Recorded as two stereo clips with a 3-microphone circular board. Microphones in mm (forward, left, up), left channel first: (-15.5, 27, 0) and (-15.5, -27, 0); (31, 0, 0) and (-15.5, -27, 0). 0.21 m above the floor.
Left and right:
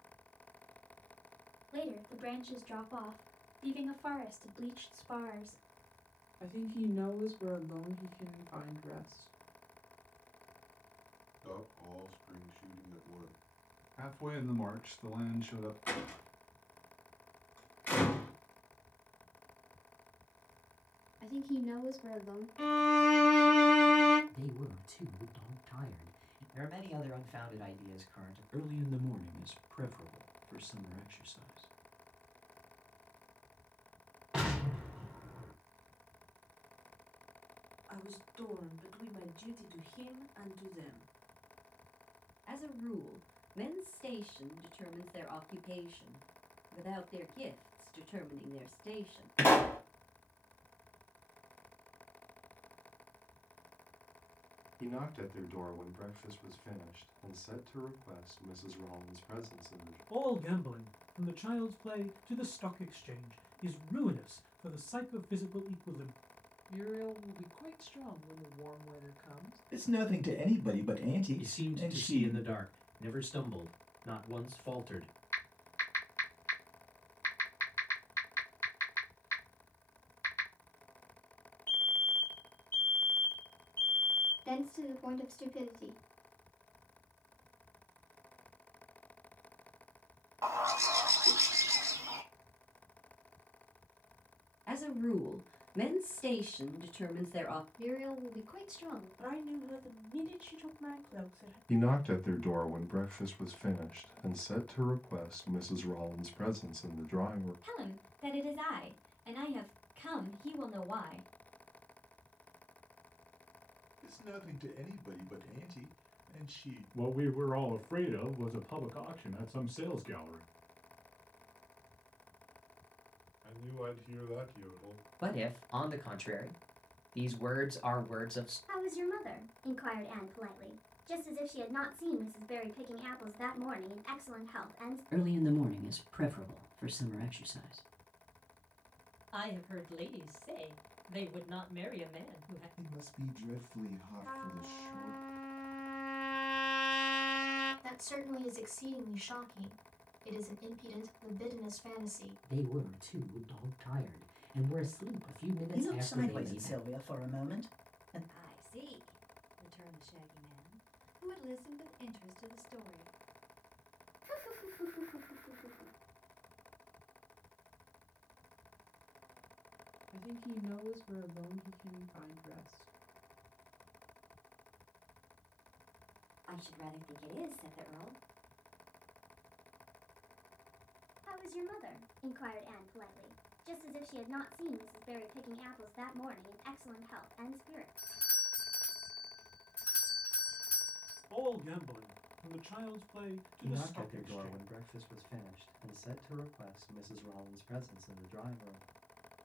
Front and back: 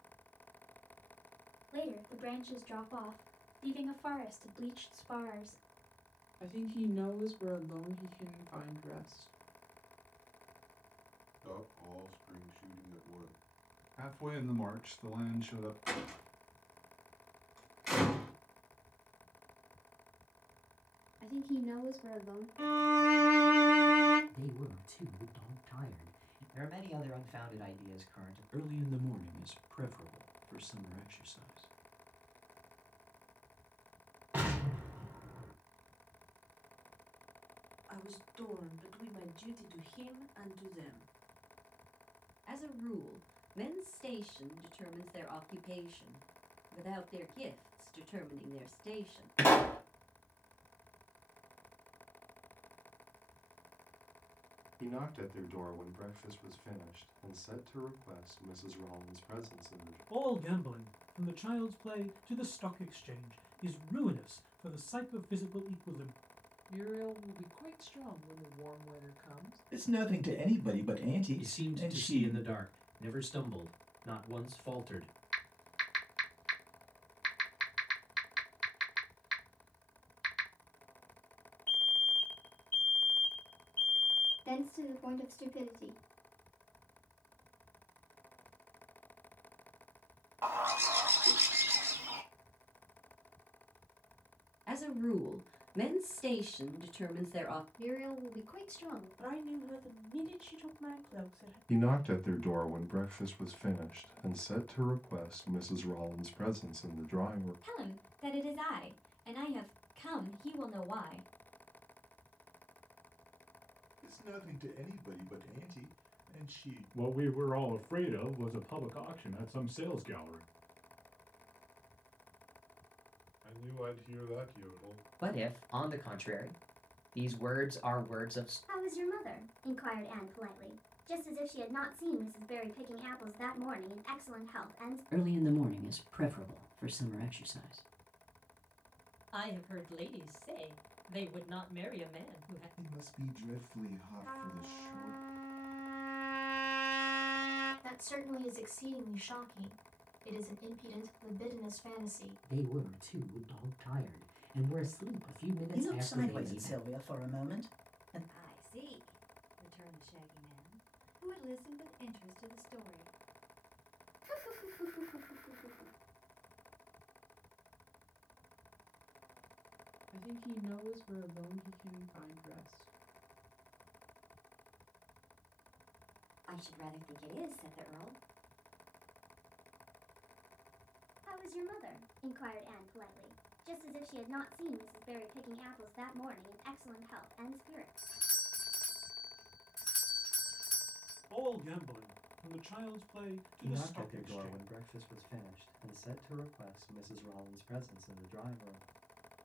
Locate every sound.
1.7 s a woman speaking: 5° left, 1.9 m; by 5.6 s 90° right, 2 m
6.4 s a woman speaking: 80° right, 1.3 m
11.4 s a man speaking: straight behind, 1.8 m
14.0 s a man speaking: 80° left, 1.2 m
15.9 s a door slam: 130° left, 1.5 m
21.2 s a woman speaking: straight behind, 1.3 m
22.6 s a violin: 175° left, 1.4 m
24.3 s a man speaking: 15° right, 2 m
26.5 s a man speaking: 165° right, 1.2 m
28.5 s a man speaking: 105° right, 1.5 m
34.3 s an explosion: 160° right, 1.2 m
37.9 s a woman speaking: 85° right, 1.8 m
42.5 s a woman speaking: 90° left, 1.1 m
49.4 s a pop: 60° left, 1.6 m
54.8 s a man speaking: 145° left, 1.3 m
60.1 s a man speaking: 70° left, 1.0 m
66.7 s a woman speaking: 145° left, 1.0 m
69.7 s a man speaking: 120° right, 1.6 m
71.4 s a man speaking: 105° left, 1.8 m
75.3 s typing on a keyboard: 120° left, 1.0 m
81.7 s a fire alarm: 80° left, 2.5 m
84.5 s a woman speaking: 25° left, 1.3 m
90.4 s a bird: 110° right, 0.6 m
94.7 s a woman speaking: 105° left, 1.0 m
97.8 s a woman speaking: 20° right, 1.8 m
99.2 s a woman speaking: 100° right, 1.1 m
101.7 s a man speaking: 50° left, 1.1 m
107.6 s a woman speaking: 50° right, 1.9 m
114.0 s a man speaking: 165° right, 1.3 m
116.9 s a man speaking: 15° left, 1.1 m
123.4 s a man speaking: straight behind, 1.5 m
125.2 s a man speaking: 25° left, 1.0 m
128.7 s a woman speaking: 20° right, 1.7 m
135.1 s a man speaking: 130° right, 1.2 m
139.3 s a woman speaking: 45° right, 1.1 m
142.8 s a man speaking: 115° right, 1.5 m
144.2 s a trumpet: 10° right, 1.8 m
147.8 s a woman speaking: 5° right, 2 m
152.4 s a man speaking: 150° right, 1.2 m
155.7 s a man speaking: 130° left, 1.3 m
158.3 s a woman speaking: 5° right, 2 m
164.2 s laughter: 70° right, 1.7 m
170.1 s a woman speaking: 65° left, 1.6 m
176.5 s a woman speaking: 75° right, 1.8 m
181.3 s a woman speaking: 155° left, 1.1 m
188.0 s a doorbell: 110° left, 1.6 m
191.3 s a man speaking: 110° right, 1.0 m
193.6 s a man speaking: 40° left, 1.5 m